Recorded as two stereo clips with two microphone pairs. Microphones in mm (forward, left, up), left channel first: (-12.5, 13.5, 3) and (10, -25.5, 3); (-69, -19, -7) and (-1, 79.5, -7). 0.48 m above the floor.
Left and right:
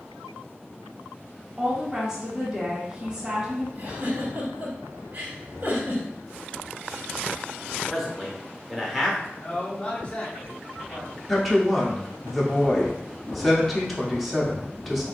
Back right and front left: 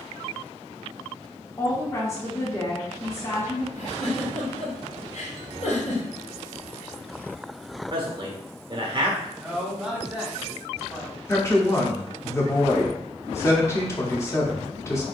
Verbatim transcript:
All the rest of the day, he sat in the Presently, in a hat? No, not exactly. Chapter one, The Boy, seventeen twenty-seven to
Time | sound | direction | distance
1.6 | a woman speaking | 115° right | 0.9 m
3.8 | a giggle | 110° right | 1.9 m
7.9 | a man speaking | 30° left | 1.2 m
9.4 | a man speaking | 130° left | 1.2 m
11.3 | a woman speaking | 150° right | 0.8 m